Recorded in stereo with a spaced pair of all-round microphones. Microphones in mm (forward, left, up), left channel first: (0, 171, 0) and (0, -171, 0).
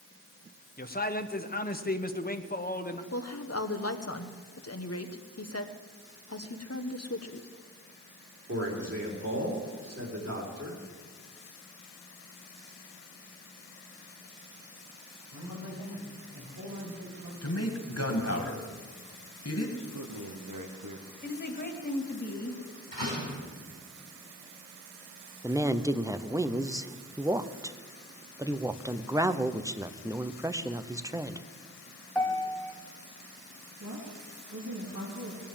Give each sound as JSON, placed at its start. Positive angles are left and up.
{"t": 0.8, "sound": "a man speaking", "side_deg": 25, "distance_m": 1.0}
{"t": 3.1, "sound": "a woman speaking", "side_deg": 50, "distance_m": 1.0}
{"t": 8.5, "sound": "a man speaking", "side_deg": -50, "distance_m": 4.5}
{"t": 15.3, "sound": "a man speaking", "side_deg": -60, "distance_m": 8.5}
{"t": 17.4, "sound": "a man speaking", "side_deg": 45, "distance_m": 1.8}
{"t": 19.8, "sound": "a man speaking", "side_deg": -70, "distance_m": 1.1}
{"t": 21.2, "sound": "a woman speaking", "side_deg": 30, "distance_m": 2.5}
{"t": 22.9, "sound": "a door slam", "side_deg": -85, "distance_m": 7.5}
{"t": 25.4, "sound": "a woman speaking", "side_deg": -10, "distance_m": 0.6}
{"t": 32.1, "sound": "a piano", "side_deg": 5, "distance_m": 1.6}
{"t": 33.8, "sound": "a woman speaking", "side_deg": -60, "distance_m": 3.0}